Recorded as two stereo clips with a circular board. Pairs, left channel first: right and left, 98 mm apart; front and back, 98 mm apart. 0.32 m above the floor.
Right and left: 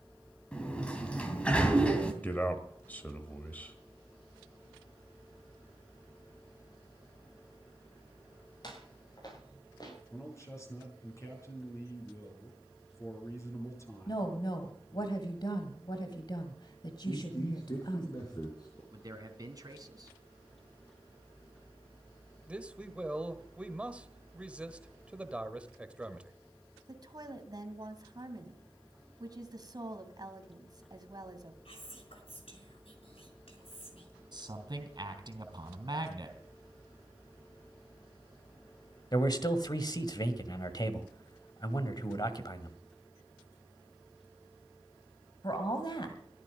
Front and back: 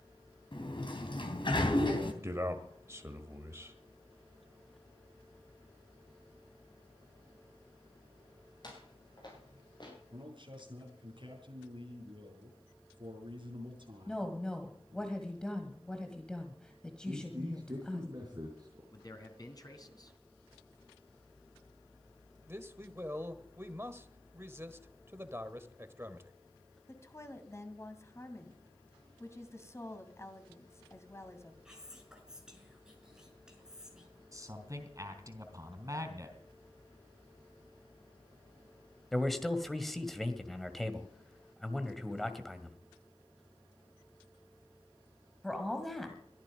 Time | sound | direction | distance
0.5 | a sliding door | 15° right | 3 m
2.2 | a man speaking | 145° right | 1.3 m
8.6 | footsteps | 45° right | 9.5 m
10.1 | a man speaking | 150° right | 5.5 m
14.1 | a woman speaking | 80° right | 1.6 m
17.1 | a man speaking | 135° right | 3.5 m
18.9 | a man speaking | 45° left | 3 m
22.5 | a man speaking | 150° left | 1.4 m
26.9 | a woman speaking | 55° left | 2.5 m
31.6 | whispering | 95° right | 5 m
34.3 | a man speaking | 130° left | 3 m
39.1 | a man speaking | 85° right | 1.7 m
45.4 | a woman speaking | 90° right | 1.9 m